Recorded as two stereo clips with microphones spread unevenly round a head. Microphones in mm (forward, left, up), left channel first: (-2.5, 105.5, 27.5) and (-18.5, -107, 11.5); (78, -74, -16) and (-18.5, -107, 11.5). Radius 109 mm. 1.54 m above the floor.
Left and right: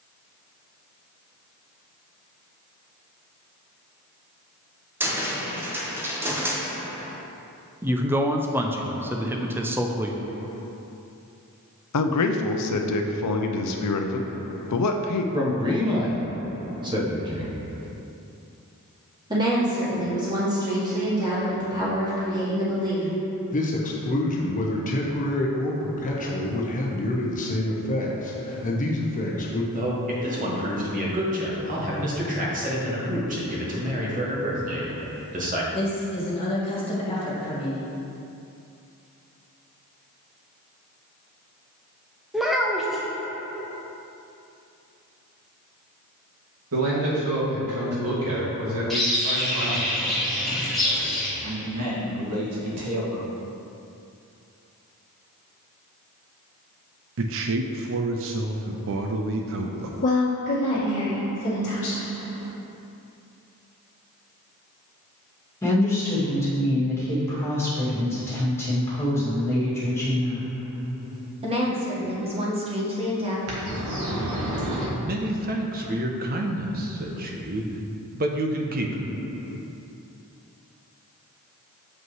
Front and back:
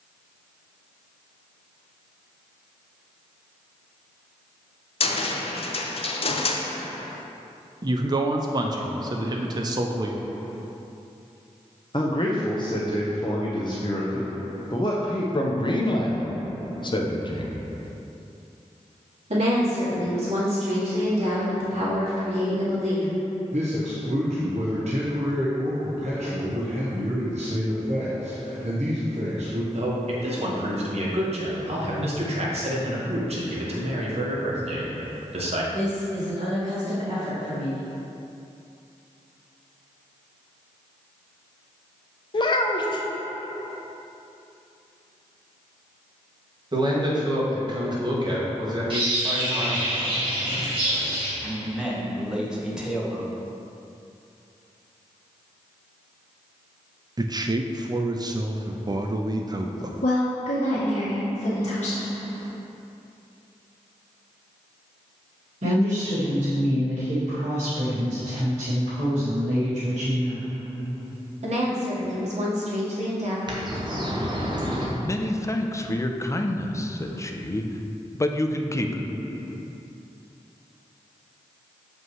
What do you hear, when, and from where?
5.0 s a cupboard door: 15° right, 0.8 m
7.8 s a man speaking: 175° right, 0.5 m
11.9 s a man speaking: 85° left, 0.7 m
15.3 s a man speaking: 25° right, 1.1 m
19.3 s a woman speaking: 165° right, 2.5 m
23.5 s a man speaking: 140° left, 0.8 m
29.7 s a man speaking: 150° right, 1.6 m
35.7 s a woman speaking: 150° left, 2 m
42.3 s a child speaking: straight ahead, 0.7 m
46.7 s a man speaking: 115° right, 2 m
48.9 s a bird: 170° left, 1.6 m
51.4 s a man speaking: 80° right, 1.7 m
57.2 s a man speaking: 100° right, 0.5 m
60.0 s a woman speaking: 35° left, 2 m
65.6 s a woman speaking: 165° left, 2.5 m
71.4 s a woman speaking: 160° right, 1.6 m
73.5 s a bird: 120° right, 1.5 m
75.0 s a man speaking: 50° right, 0.6 m